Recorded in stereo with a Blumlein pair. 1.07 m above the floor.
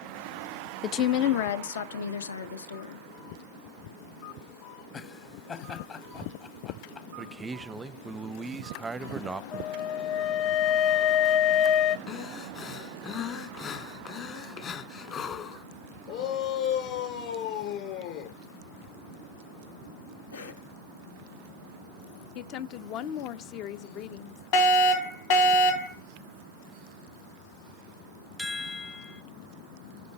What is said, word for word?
The two men in red stopped on either side of the store. But occasionally, when Louise, tired of her knock, he attempted one more series of readings.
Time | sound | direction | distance
0.8 | a woman speaking | 30° left | 0.6 m
4.9 | laughter | 30° left | 1.4 m
7.2 | a man speaking | 10° right | 0.6 m
9.5 | a flute | 35° left | 0.6 m
12.1 | breathing | 30° left | 1.7 m
16.1 | a shout | 40° left | 3.5 m
20.3 | a cough | 65° left | 2 m
22.4 | a woman speaking | 40° left | 0.7 m
24.5 | a fire alarm | 50° left | 4 m
28.4 | a chime | straight ahead | 0.7 m